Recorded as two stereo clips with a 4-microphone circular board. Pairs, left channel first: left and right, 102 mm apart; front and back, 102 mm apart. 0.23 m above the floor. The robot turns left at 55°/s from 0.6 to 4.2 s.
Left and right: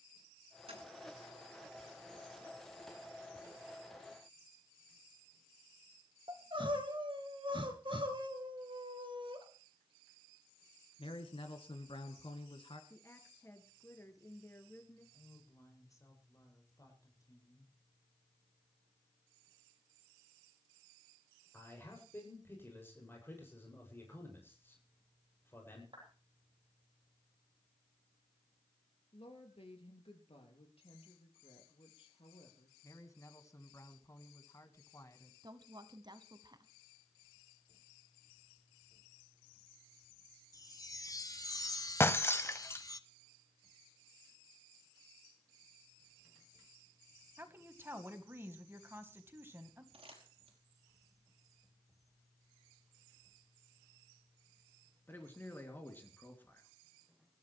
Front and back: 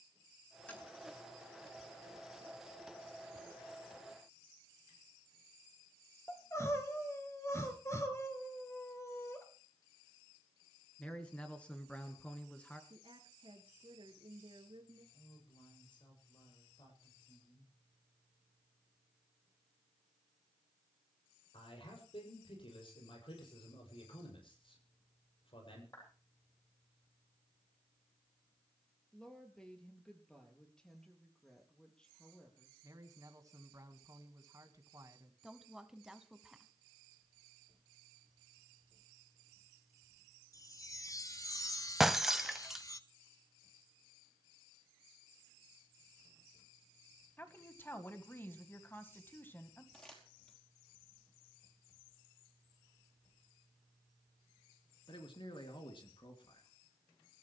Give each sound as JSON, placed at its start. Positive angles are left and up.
{"t": 0.7, "sound": "tapping", "azimuth_deg": -80, "distance_m": 8.5}
{"t": 6.3, "sound": "crying", "azimuth_deg": -60, "distance_m": 2.0}
{"t": 11.0, "sound": "a man speaking", "azimuth_deg": 75, "distance_m": 2.5}
{"t": 12.9, "sound": "a woman speaking", "azimuth_deg": 155, "distance_m": 3.0}
{"t": 15.1, "sound": "a woman speaking", "azimuth_deg": 35, "distance_m": 6.5}
{"t": 21.5, "sound": "a man speaking", "azimuth_deg": 20, "distance_m": 7.0}
{"t": 25.9, "sound": "a clap", "azimuth_deg": -60, "distance_m": 8.5}
{"t": 29.1, "sound": "a woman speaking", "azimuth_deg": 80, "distance_m": 4.0}
{"t": 32.8, "sound": "a man speaking", "azimuth_deg": 135, "distance_m": 2.0}
{"t": 35.4, "sound": "a woman speaking", "azimuth_deg": -100, "distance_m": 1.3}
{"t": 40.5, "sound": "a chime", "azimuth_deg": 45, "distance_m": 0.8}
{"t": 42.0, "sound": "breaking glass", "azimuth_deg": 100, "distance_m": 0.6}
{"t": 47.4, "sound": "a woman speaking", "azimuth_deg": -50, "distance_m": 1.5}
{"t": 49.9, "sound": "crumpling", "azimuth_deg": -80, "distance_m": 5.0}
{"t": 55.1, "sound": "a man speaking", "azimuth_deg": 20, "distance_m": 3.0}